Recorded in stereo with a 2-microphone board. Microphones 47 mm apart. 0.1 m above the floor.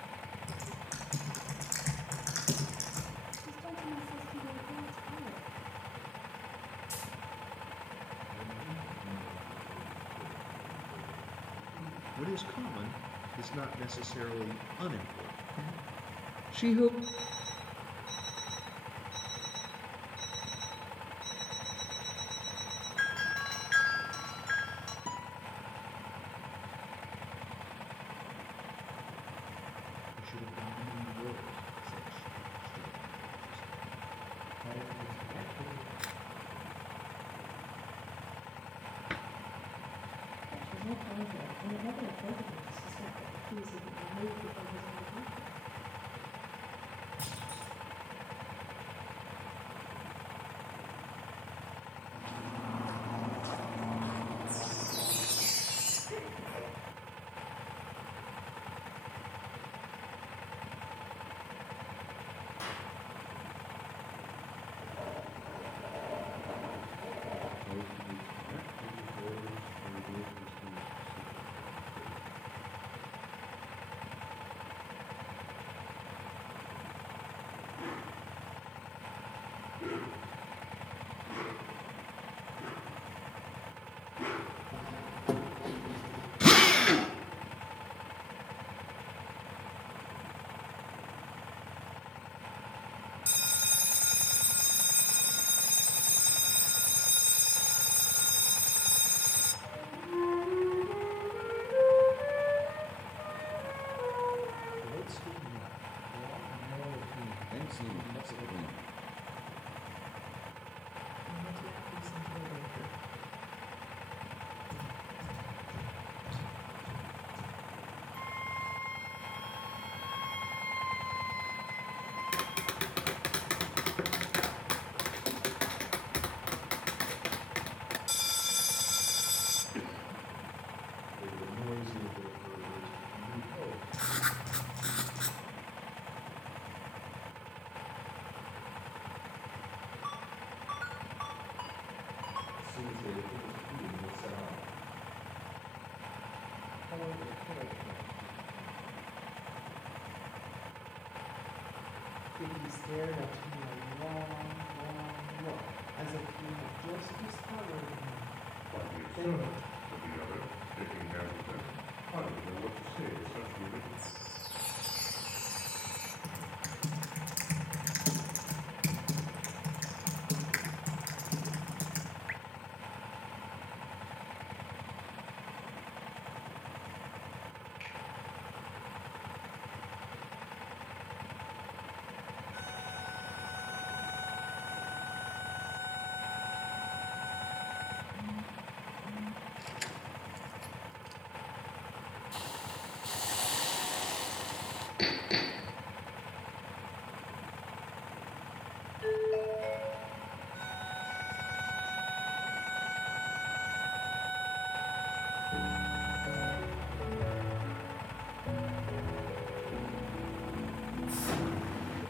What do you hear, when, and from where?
0.5 s typing on a keyboard: 80° left, 2.5 m
3.5 s a woman speaking: 10° left (ahead or behind), 5 m
6.9 s a dropped coin: 90° left, 8 m
8.3 s a man speaking: 15° right (ahead or behind), 8 m
12.2 s a man speaking: 20° left (ahead or behind), 1.1 m
15.6 s a woman speaking: 15° left (ahead or behind), 1.2 m
17.0 s an alarm clock: 35° left (ahead or behind), 8 m
23.0 s a doorbell: 20° left (ahead or behind), 1.8 m
25.1 s a guitar: 35° right (ahead or behind), 1.6 m
30.2 s a man speaking: 15° right (ahead or behind), 1.5 m
34.6 s a man speaking: 10° left (ahead or behind), 4 m
36.0 s a camera shutter: 20° right (ahead or behind), 0.6 m
39.1 s a cupboard door: 10° right (ahead or behind), 0.8 m
40.5 s a woman speaking: 25° left (ahead or behind), 3 m
47.2 s a clunk: 45° right (ahead or behind), 3.5 m
52.1 s footsteps: 30° left (ahead or behind), 1.0 m
54.5 s a chime: 30° left (ahead or behind), 4.5 m
56.1 s a sneeze: 55° left (ahead or behind), 3 m
62.6 s a clap: 75° left (ahead or behind), 3.5 m
64.8 s writing: 5° right (ahead or behind), 9 m
67.6 s a man speaking: 40° left (ahead or behind), 3.5 m
77.8 s a whoosh: 55° left (ahead or behind), 2.5 m
84.7 s cutlery clinking: 5° left (ahead or behind), 2.5 m
86.4 s a drill: 20° left (ahead or behind), 1.1 m
93.3 s a bell: 40° right (ahead or behind), 0.6 m
99.6 s a flute: 35° left (ahead or behind), 4.5 m
104.8 s a man speaking: centre (ahead or behind), 2.5 m
107.5 s a man speaking: 25° left (ahead or behind), 1.3 m
111.3 s a woman speaking: 10° left (ahead or behind), 2.5 m
114.7 s footsteps: 35° left (ahead or behind), 3.5 m; by 117.5 s centre (ahead or behind), 4.5 m
118.1 s a flute: 35° left (ahead or behind), 0.9 m
122.3 s tapping: 25° left (ahead or behind), 0.6 m
128.1 s a bell: centre (ahead or behind), 1.0 m
129.7 s a cough: centre (ahead or behind), 2.0 m
131.2 s a man speaking: 35° right (ahead or behind), 4 m
133.9 s writing: 20° left (ahead or behind), 1.3 m
140.0 s a ringtone: 30° right (ahead or behind), 4 m
142.6 s a man speaking: 80° left, 7 m
146.7 s a man speaking: 25° left (ahead or behind), 6 m
152.4 s a woman speaking: 70° left (ahead or behind), 3.5 m
158.7 s a man speaking: 80° left, 6 m
164.0 s a chime: 30° left (ahead or behind), 1.4 m
166.2 s typing on a keyboard: 35° right (ahead or behind), 1.7 m
172.3 s dripping: 5° right (ahead or behind), 0.7 m
177.8 s a finger snap: 5° left (ahead or behind), 8 m
182.5 s a violin: 65° right (ahead or behind), 0.6 m
188.1 s a phone buzzing: 35° left (ahead or behind), 1.5 m
189.6 s keys jangling: centre (ahead or behind), 1.3 m
192.3 s a hiss: 15° left (ahead or behind), 1.5 m
195.0 s hammering: 15° left (ahead or behind), 0.9 m
199.0 s a doorbell: 40° left (ahead or behind), 2.5 m
200.5 s a violin: 45° left (ahead or behind), 3.5 m
205.5 s a piano: 60° left (ahead or behind), 1.3 m
211.1 s an explosion: 40° left (ahead or behind), 3.5 m